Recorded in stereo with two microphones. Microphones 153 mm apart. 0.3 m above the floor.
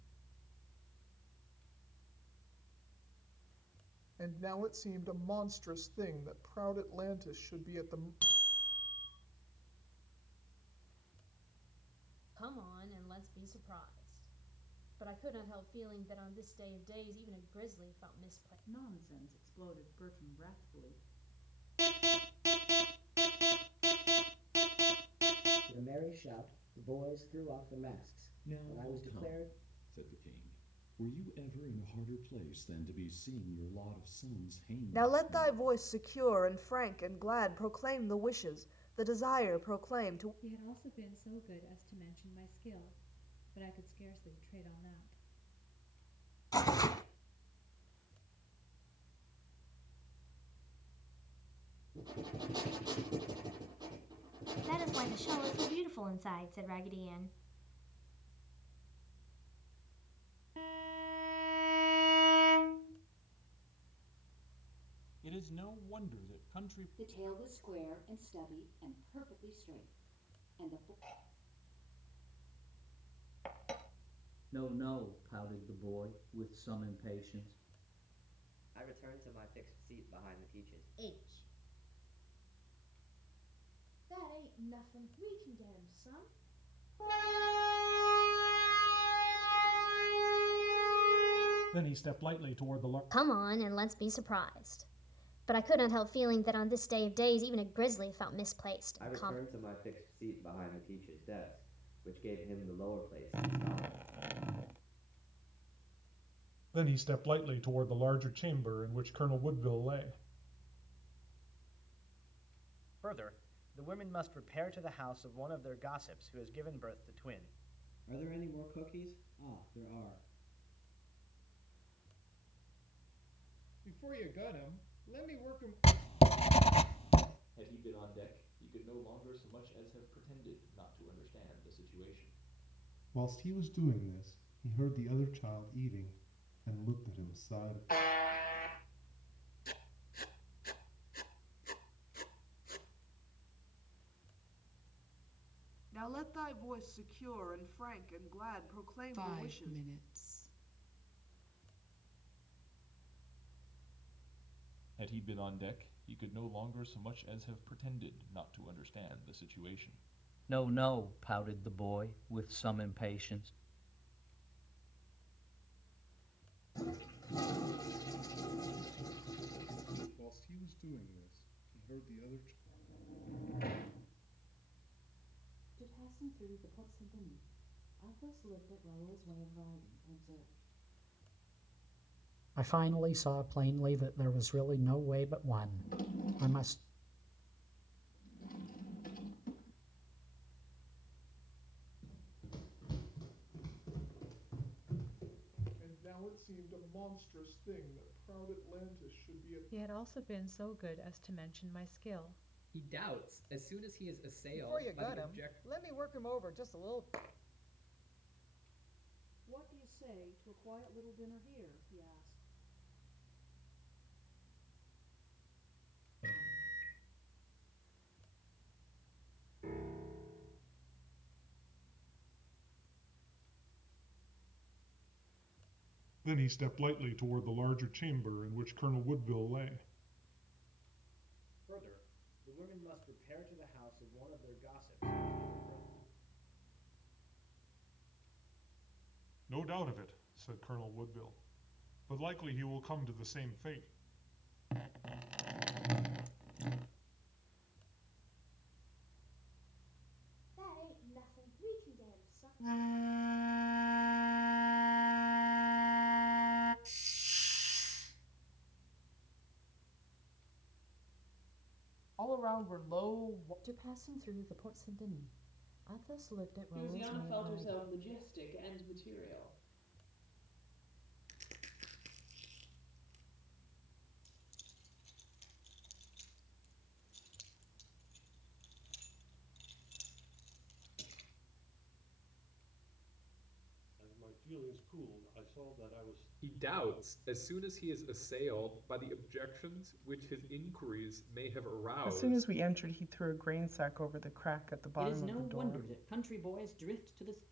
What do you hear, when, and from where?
4.2 s a woman speaking: 20° right (ahead or behind), 1.5 m
8.2 s a bell: 10° left (ahead or behind), 7 m
12.4 s a woman speaking: 25° right (ahead or behind), 1.6 m
18.7 s a woman speaking: 25° left (ahead or behind), 4.5 m
21.8 s an alarm: 20° right (ahead or behind), 7 m
25.7 s a man speaking: 75° right (ahead or behind), 5.5 m
28.4 s a man speaking: 55° left (ahead or behind), 4.5 m
34.9 s a woman speaking: 20° left (ahead or behind), 1.1 m
40.4 s a woman speaking: 60° left (ahead or behind), 4.5 m
46.5 s tearing paper: 25° left (ahead or behind), 1.2 m
52.0 s breathing: 25° right (ahead or behind), 8.5 m
54.7 s a woman speaking: centre (ahead or behind), 2.5 m
60.6 s a violin: 60° right (ahead or behind), 1.8 m
65.2 s a man speaking: 40° left (ahead or behind), 1.4 m
67.0 s a woman speaking: 35° right (ahead or behind), 9 m
71.0 s cutlery clinking: 5° left (ahead or behind), 4 m
74.5 s a man speaking: 25° right (ahead or behind), 4 m
78.8 s a man speaking: 75° right (ahead or behind), 6 m
81.0 s a woman speaking: 25° left (ahead or behind), 4.5 m
84.1 s a woman speaking: 25° right (ahead or behind), 6 m
87.0 s a siren: 25° left (ahead or behind), 7.5 m; by 91.6 s 15° left (ahead or behind), 10 m
91.7 s a man speaking: 30° left (ahead or behind), 1.4 m
93.1 s a woman speaking: 25° left (ahead or behind), 1.1 m
99.0 s a man speaking: 10° left (ahead or behind), 6 m
103.3 s dripping: 15° right (ahead or behind), 0.6 m
106.7 s a man speaking: 35° right (ahead or behind), 1.7 m
113.0 s a man speaking: 5° right (ahead or behind), 1.7 m
118.1 s a man speaking: 80° left, 6 m
123.8 s a woman speaking: 65° left (ahead or behind), 4.5 m
125.8 s writing: 40° left (ahead or behind), 0.9 m
127.6 s a man speaking: 30° left (ahead or behind), 9.5 m
133.1 s a man speaking: 60° left (ahead or behind), 2.5 m
137.9 s a buzzer: 65° left (ahead or behind), 6 m
139.7 s writing: 75° left (ahead or behind), 1.3 m
145.9 s a woman speaking: 5° right (ahead or behind), 3.5 m
149.1 s a woman speaking: 5° right (ahead or behind), 3 m
155.0 s a man speaking: 40° right (ahead or behind), 1.6 m
160.5 s a man speaking: 5° left (ahead or behind), 1.2 m
166.8 s a toilet flushing: 25° left (ahead or behind), 1.7 m
170.2 s a man speaking: 75° left (ahead or behind), 4 m
172.7 s a sliding door: 80° left, 4.5 m
175.8 s a woman speaking: 15° right (ahead or behind), 8 m
182.6 s a man speaking: 20° right (ahead or behind), 0.9 m
185.8 s a drawer: 65° left (ahead or behind), 3 m
192.0 s running footsteps: 30° left (ahead or behind), 5 m; by 195.7 s 20° left (ahead or behind), 6.5 m
195.8 s a woman speaking: 10° left (ahead or behind), 8 m
199.7 s a woman speaking: 5° left (ahead or behind), 1.1 m
202.7 s a man speaking: 75° right (ahead or behind), 4 m
204.5 s a woman speaking: 20° left (ahead or behind), 1.2 m
207.1 s a clap: 20° right (ahead or behind), 5 m
209.5 s a woman speaking: 65° right (ahead or behind), 7 m
216.2 s a microwave: 60° left (ahead or behind), 3.5 m
219.6 s a piano: 65° right (ahead or behind), 3.5 m
226.2 s a man speaking: 65° right (ahead or behind), 2.0 m
231.7 s a man speaking: 60° right (ahead or behind), 6.5 m
235.0 s a piano: 60° left (ahead or behind), 2 m
239.5 s a man speaking: centre (ahead or behind), 2 m
244.7 s dripping: 5° right (ahead or behind), 1.6 m
250.6 s a woman speaking: 20° left (ahead or behind), 9 m
252.6 s a flute: 60° left (ahead or behind), 0.8 m
256.9 s a hiss: 50° right (ahead or behind), 3.5 m
262.2 s a woman speaking: 30° left (ahead or behind), 2.5 m
263.6 s a woman speaking: 25° right (ahead or behind), 1.5 m
266.8 s a woman speaking: 65° left (ahead or behind), 8.5 m
271.3 s a crack: 50° right (ahead or behind), 3 m
274.2 s keys jangling: 45° left (ahead or behind), 6.5 m
281.0 s a splash: 40° left (ahead or behind), 5 m
284.0 s a man speaking: 50° right (ahead or behind), 9 m
286.4 s a man speaking: 25° right (ahead or behind), 5 m
292.1 s a woman speaking: 15° right (ahead or behind), 1.4 m
295.0 s a man speaking: centre (ahead or behind), 6 m